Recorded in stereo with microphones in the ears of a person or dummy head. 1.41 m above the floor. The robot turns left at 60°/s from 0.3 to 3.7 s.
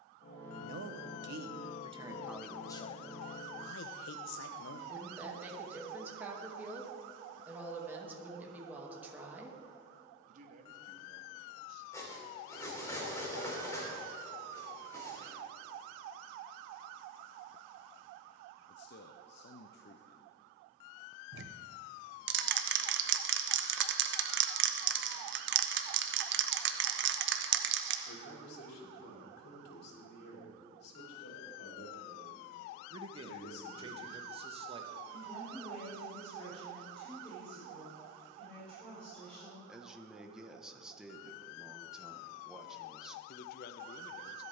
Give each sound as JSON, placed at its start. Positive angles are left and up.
{"t": 0.6, "sound": "a man speaking", "azimuth_deg": -70, "distance_m": 1.1}
{"t": 4.9, "sound": "a woman speaking", "side_deg": -10, "distance_m": 2.5}
{"t": 10.3, "sound": "a man speaking", "side_deg": -50, "distance_m": 1.8}
{"t": 11.9, "sound": "cutlery clinking", "side_deg": 20, "distance_m": 3.0}
{"t": 18.7, "sound": "a man speaking", "side_deg": 55, "distance_m": 0.7}
{"t": 21.3, "sound": "ticking", "side_deg": -70, "distance_m": 1.0}
{"t": 28.1, "sound": "a man speaking", "side_deg": 60, "distance_m": 4.0}
{"t": 32.9, "sound": "a man speaking", "side_deg": -30, "distance_m": 1.2}
{"t": 35.1, "sound": "a woman speaking", "side_deg": 5, "distance_m": 4.5}
{"t": 39.7, "sound": "a man speaking", "side_deg": -5, "distance_m": 1.3}
{"t": 43.3, "sound": "a man speaking", "side_deg": 60, "distance_m": 0.8}